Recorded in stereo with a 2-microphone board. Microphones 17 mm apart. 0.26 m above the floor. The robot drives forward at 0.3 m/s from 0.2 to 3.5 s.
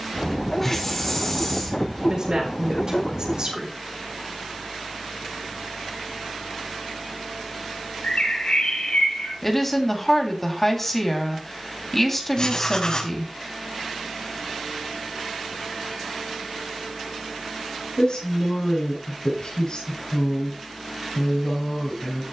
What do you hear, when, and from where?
0.6 s a hiss: 20° left (ahead or behind), 3 m
2.1 s a woman speaking: 45° right (ahead or behind), 5 m; by 3.7 s 50° right (ahead or behind), 5 m
8.0 s a bird: 80° left, 2 m
9.4 s a woman speaking: 15° left (ahead or behind), 2 m
12.4 s writing: 45° left (ahead or behind), 1.4 m
18.0 s a woman speaking: 65° left (ahead or behind), 5 m